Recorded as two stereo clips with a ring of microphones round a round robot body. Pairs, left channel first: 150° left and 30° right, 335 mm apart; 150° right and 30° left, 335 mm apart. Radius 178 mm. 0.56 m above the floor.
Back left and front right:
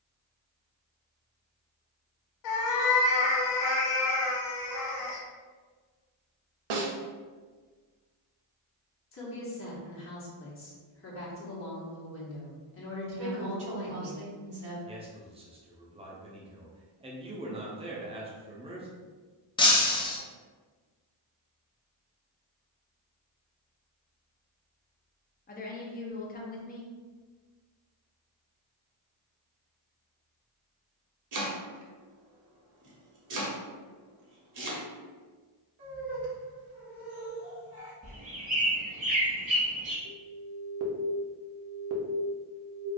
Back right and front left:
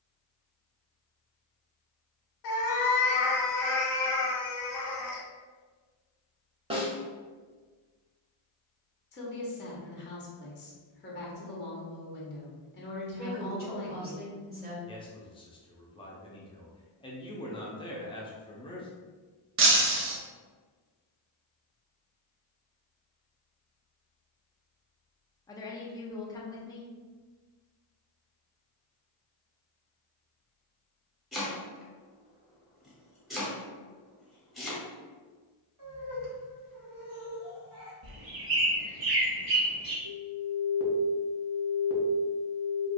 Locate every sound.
2.4 s a cat meowing: 175° left, 0.8 m
6.7 s a snare drum: 45° right, 0.6 m
9.1 s a woman speaking: 170° left, 1.2 m
13.1 s a woman speaking: 30° right, 1.9 m
14.9 s a man speaking: 90° right, 0.7 m
19.6 s breaking glass: 75° left, 0.6 m
25.5 s a woman speaking: 145° left, 0.7 m
31.3 s chopping: 60° right, 1.0 m
35.8 s laughter: 20° left, 1.9 m
38.0 s a bird: 40° left, 0.8 m
40.0 s an alarm: straight ahead, 0.9 m